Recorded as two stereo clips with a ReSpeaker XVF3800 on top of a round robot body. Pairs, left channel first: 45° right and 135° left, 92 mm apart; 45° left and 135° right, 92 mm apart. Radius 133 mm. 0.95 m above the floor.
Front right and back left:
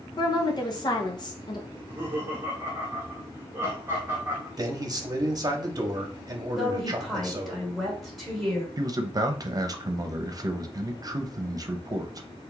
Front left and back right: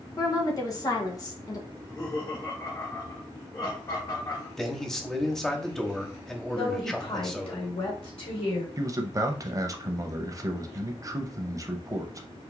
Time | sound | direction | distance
0.2 | a woman speaking | 5° right | 0.9 m
1.7 | laughter | 80° left | 1.4 m
4.6 | a man speaking | 130° left | 1.0 m
6.6 | a woman speaking | 45° left | 3 m
8.8 | a man speaking | 175° left | 0.8 m